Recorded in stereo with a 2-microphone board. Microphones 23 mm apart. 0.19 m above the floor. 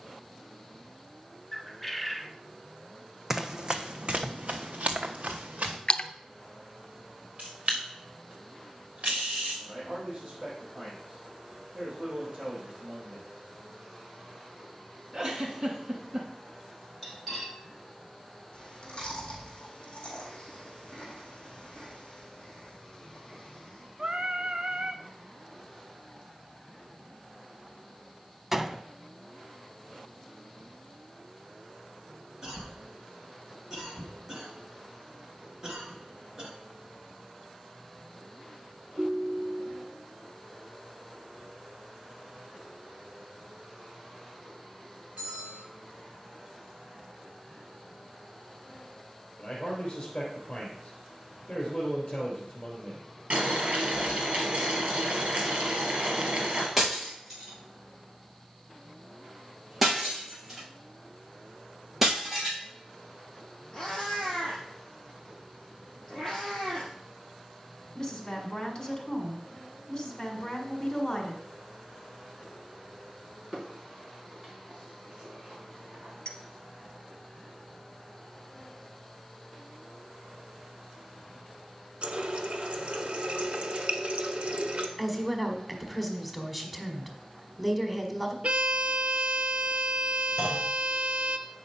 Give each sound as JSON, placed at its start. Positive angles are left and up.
{"t": 1.5, "sound": "a bird", "side_deg": 10, "distance_m": 1.1}
{"t": 3.3, "sound": "running footsteps", "side_deg": -20, "distance_m": 0.7}
{"t": 5.9, "sound": "a splash", "side_deg": 45, "distance_m": 0.6}
{"t": 7.4, "sound": "a camera shutter", "side_deg": -55, "distance_m": 3.5}
{"t": 9.7, "sound": "a man speaking", "side_deg": -25, "distance_m": 5.5}
{"t": 15.1, "sound": "a giggle", "side_deg": -30, "distance_m": 2.0}
{"t": 17.0, "sound": "cutlery clinking", "side_deg": 0, "distance_m": 4.0}
{"t": 18.5, "sound": "chewing", "side_deg": 40, "distance_m": 4.0}
{"t": 24.0, "sound": "singing", "side_deg": -45, "distance_m": 0.7}
{"t": 28.5, "sound": "a gunshot", "side_deg": -10, "distance_m": 0.6}
{"t": 32.4, "sound": "a cough", "side_deg": -25, "distance_m": 3.0}
{"t": 39.0, "sound": "a ringtone", "side_deg": -40, "distance_m": 3.5}
{"t": 45.2, "sound": "a bell", "side_deg": -30, "distance_m": 5.0}
{"t": 49.4, "sound": "a man speaking", "side_deg": 35, "distance_m": 3.0}
{"t": 53.3, "sound": "boiling", "side_deg": -55, "distance_m": 3.5}
{"t": 56.8, "sound": "breaking glass", "side_deg": -10, "distance_m": 5.5}
{"t": 63.7, "sound": "a cat meowing", "side_deg": 10, "distance_m": 3.5}
{"t": 68.0, "sound": "a woman speaking", "side_deg": 30, "distance_m": 1.9}
{"t": 73.5, "sound": "footsteps", "side_deg": -15, "distance_m": 3.5}
{"t": 76.2, "sound": "a clink", "side_deg": 40, "distance_m": 1.6}
{"t": 82.0, "sound": "a running tap", "side_deg": -55, "distance_m": 1.3}
{"t": 85.0, "sound": "a woman speaking", "side_deg": -5, "distance_m": 1.6}
{"t": 88.4, "sound": "a violin", "side_deg": -65, "distance_m": 0.9}
{"t": 90.4, "sound": "a clunk", "side_deg": 35, "distance_m": 4.5}